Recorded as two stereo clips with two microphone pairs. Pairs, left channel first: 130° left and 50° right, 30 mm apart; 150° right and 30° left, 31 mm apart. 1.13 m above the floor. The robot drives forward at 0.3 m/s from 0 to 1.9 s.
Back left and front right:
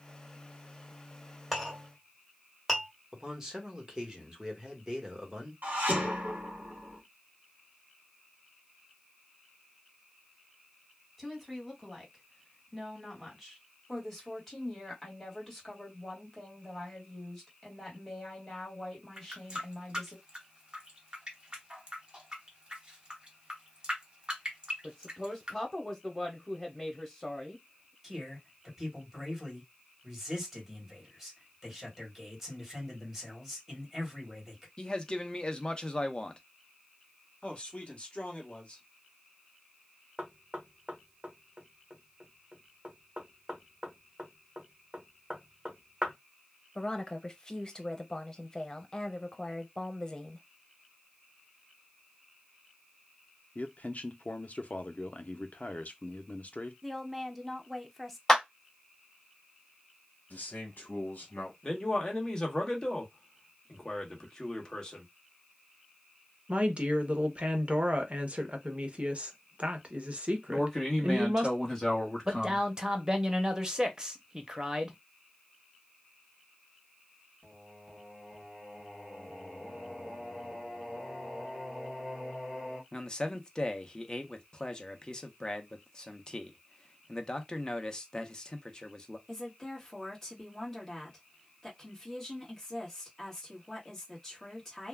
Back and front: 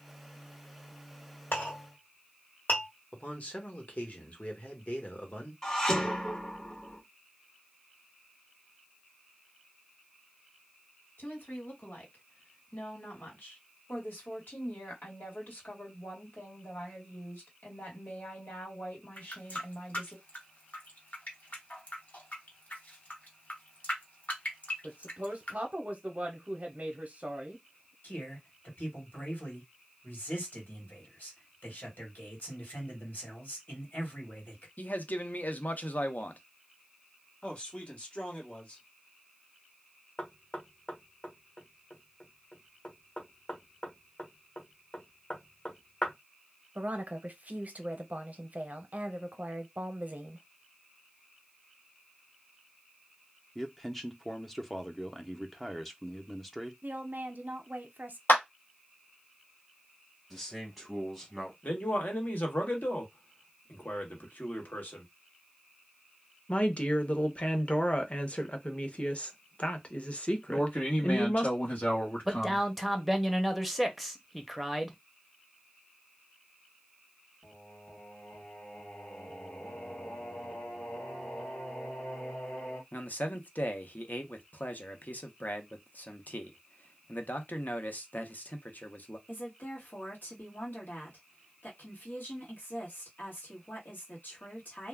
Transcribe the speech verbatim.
Upon several occasions, we have had data of un... Two and three look alike. No, not much. For this fourteen year, I never discovered one thing that I have used, and that may I now wipe my shame and my disappointment. But suppose Papa was the one who had made her sorry? Here, the people bravely resisted the invaders. They shut their gates and defended themselves in every way they could. He has given me as much as I want. Oh, sweet and strong it was. Veronica refused to wear the bonnet and veil and the required bombazine. We have pensioned poor Mister Fothergill, and he retires from the administration. The old man did not wait for us. The same tools, no. Then you are enemies of Ruggedo? Inquired the peculiar person. My dear little Pandora, answered Epimetheus, that is a secret. Nor could any man must... tell when his hour would Put come. Put down Tom Benyon another six, he cried. On the seventh day, he ate with pleasure a piece of bread with some tea, and the doctor noticed that his temperature was low. Is it therefore to be wondered at that confusion exists as to what is the true type?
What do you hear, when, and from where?
1.5 s a clink: 140° right, 1.3 m; by 2.9 s 145° right, 1.4 m
3.1 s a man speaking: 120° right, 1.1 m
5.6 s dishes clattering: 80° right, 1.0 m
11.2 s a woman speaking: 135° right, 1.6 m
13.9 s a woman speaking: 150° right, 1.4 m
19.2 s a running tap: 115° right, 1.0 m
24.8 s a woman speaking: 50° left, 0.5 m
28.0 s a man speaking: 135° right, 1.5 m
34.8 s a man speaking: 170° right, 0.6 m
37.4 s a man speaking: 175° left, 1.0 m
40.2 s knocking: 100° right, 0.7 m
46.8 s a woman speaking: 65° left, 0.6 m
53.5 s a man speaking: 130° left, 0.5 m
56.8 s a woman speaking: 40° left, 0.5 m
58.3 s a clap: 155° right, 1.1 m
60.3 s a man speaking: 120° left, 0.8 m
61.6 s a man speaking: 165° right, 1.0 m
66.5 s a woman speaking: 100° right, 0.6 m
70.5 s a man speaking: 145° right, 0.9 m
72.2 s a man speaking: 55° right, 0.6 m
77.4 s singing: 130° right, 0.9 m
82.9 s a man speaking: 165° right, 0.6 m
89.3 s a woman speaking: 150° right, 1.0 m